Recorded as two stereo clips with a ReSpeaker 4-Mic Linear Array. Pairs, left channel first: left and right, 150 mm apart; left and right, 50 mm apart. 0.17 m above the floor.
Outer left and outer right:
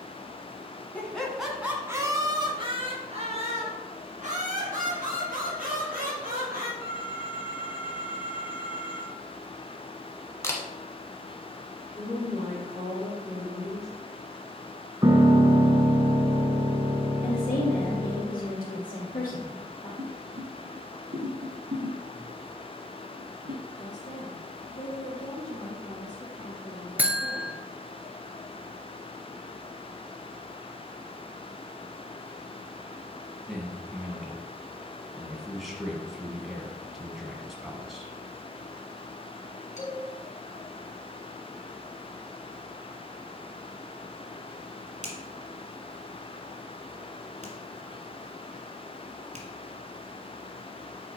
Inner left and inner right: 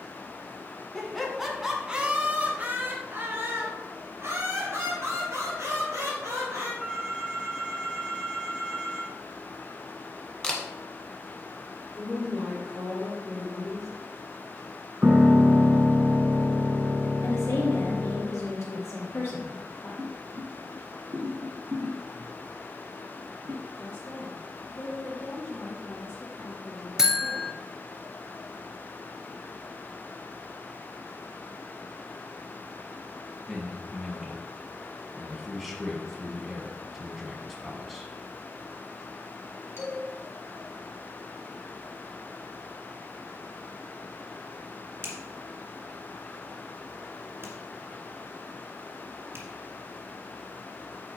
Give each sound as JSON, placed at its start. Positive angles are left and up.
{"t": 0.9, "sound": "laughter", "side_deg": 10, "distance_m": 1.8}
{"t": 6.8, "sound": "a phone ringing", "side_deg": -10, "distance_m": 3.5}
{"t": 10.4, "sound": "a camera shutter", "side_deg": 20, "distance_m": 1.3}
{"t": 11.9, "sound": "a woman speaking", "side_deg": -5, "distance_m": 3.5}
{"t": 15.0, "sound": "a piano", "side_deg": -25, "distance_m": 1.1}
{"t": 17.2, "sound": "a woman speaking", "side_deg": 60, "distance_m": 2.5}
{"t": 20.0, "sound": "boiling", "side_deg": -85, "distance_m": 2.5}
{"t": 23.8, "sound": "a woman speaking", "side_deg": 50, "distance_m": 3.0}
{"t": 27.0, "sound": "a buzzer", "side_deg": -10, "distance_m": 0.9}
{"t": 33.5, "sound": "a man speaking", "side_deg": 0, "distance_m": 1.3}
{"t": 39.8, "sound": "a man speaking", "side_deg": 55, "distance_m": 4.0}
{"t": 45.0, "sound": "a finger snap", "side_deg": -50, "distance_m": 1.7}